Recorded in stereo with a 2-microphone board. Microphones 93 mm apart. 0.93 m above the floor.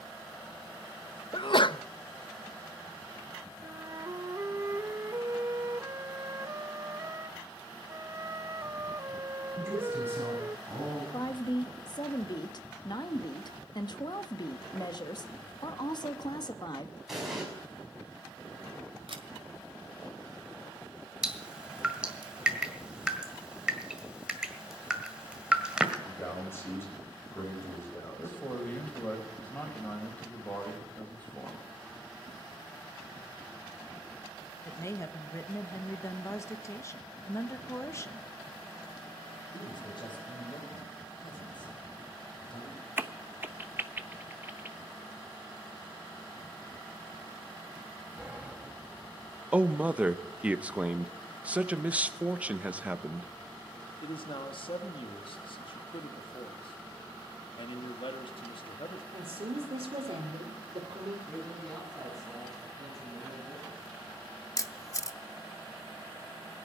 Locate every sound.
1.3 s a sneeze: 60° left (ahead or behind), 0.6 m
3.6 s a flute: 35° right (ahead or behind), 0.6 m
9.6 s a man speaking: 20° right (ahead or behind), 8.5 m
11.1 s a woman speaking: 50° left (ahead or behind), 1.0 m
17.1 s an explosion: 5° right (ahead or behind), 6 m
19.1 s a camera shutter: 70° right (ahead or behind), 1.6 m
21.2 s dripping: 10° right (ahead or behind), 1.8 m
26.1 s a man speaking: 25° left (ahead or behind), 5 m
28.2 s a man speaking: 20° left (ahead or behind), 4 m
34.6 s a woman speaking: 30° left (ahead or behind), 1.0 m
39.5 s a man speaking: 55° left (ahead or behind), 6 m
43.0 s a crack: 25° right (ahead or behind), 0.8 m
48.2 s a sliding door: 15° right (ahead or behind), 1.3 m
49.5 s a man speaking: 15° right (ahead or behind), 0.7 m
54.0 s a man speaking: 65° left (ahead or behind), 1.5 m
59.1 s a woman speaking: 80° right, 2 m
61.3 s a man speaking: 5° left (ahead or behind), 8.5 m
64.6 s a camera shutter: 35° left (ahead or behind), 0.6 m